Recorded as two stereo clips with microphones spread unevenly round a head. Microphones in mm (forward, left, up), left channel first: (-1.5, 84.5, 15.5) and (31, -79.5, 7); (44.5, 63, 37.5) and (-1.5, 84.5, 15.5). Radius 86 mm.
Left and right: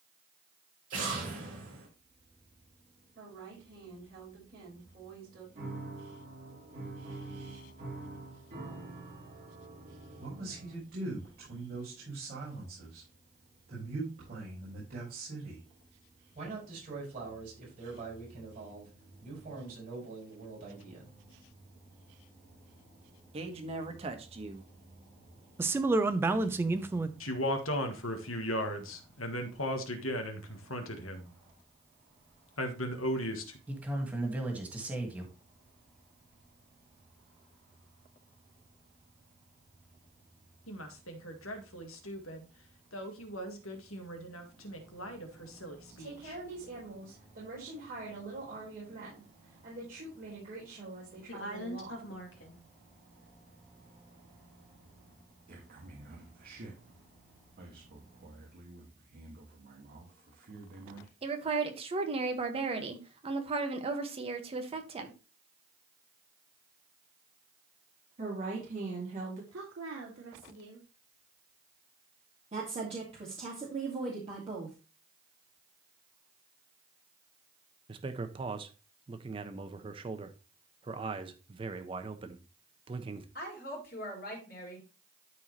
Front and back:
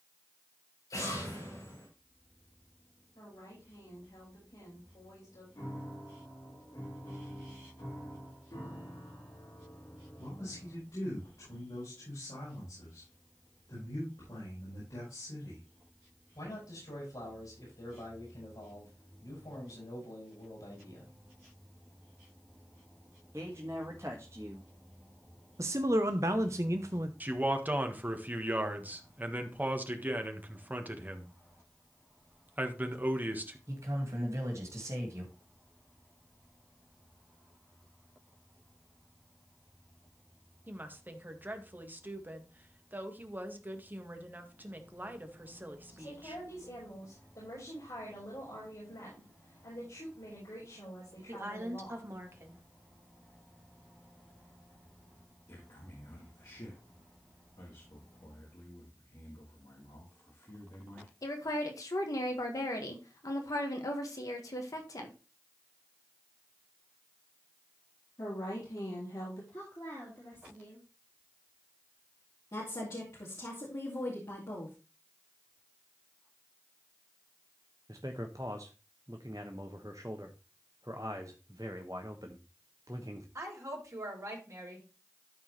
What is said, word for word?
Her right hand held the pen poised over. What was he to do between those two silences, the mute plane and the deaf city? Why not destroy flowers if thereby we can evolve new forms ennobling the world idea? Age never touched you. A similar unbalancing influence. She walked on for a few yards, and then paused again and confronted him. I've been odious to... He'd come from the villages to save you. He must think her dreadfully stupid, though he was good-humored enough to make light of her silly speech. To take care of these animals, the merchant hired a little army of men, and the troop made a great show as they traveled along. The island of Marken. They're coming out of the ship. I spoke quietly with the hand over my mouth for fear they might... It required extraordinary barbarity on the part of an overseer to effect him. Her right hand held the... Talk loud, the rest of you. That subject was tacitly avoided by both. Miss Baker paused, looking at him over her shoulder, her eyes very wide open, blinking. I hope you are right, Mary.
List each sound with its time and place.
0.9 s an explosion: 35° right, 7 m
3.1 s a woman speaking: 50° right, 8 m
5.5 s a piano: 35° right, 4.5 m
10.2 s a man speaking: 45° right, 5.5 m
16.4 s a man speaking: 35° right, 7.5 m
23.3 s a man speaking: 140° right, 1.4 m
25.6 s a man speaking: 155° right, 0.7 m
27.2 s a man speaking: 100° left, 1.5 m
33.7 s a man speaking: 160° right, 2 m
40.7 s a woman speaking: 105° left, 1.9 m
45.9 s a woman speaking: 40° right, 5 m
51.3 s a woman speaking: 120° left, 2.5 m
55.5 s a man speaking: 45° right, 2 m
61.2 s a woman speaking: 20° right, 1.7 m
68.2 s a woman speaking: 35° right, 3.5 m
69.5 s a woman speaking: 75° right, 2.5 m
72.5 s a woman speaking: 25° right, 2.5 m
77.9 s a man speaking: 140° right, 1.0 m
83.3 s a woman speaking: 140° left, 3.5 m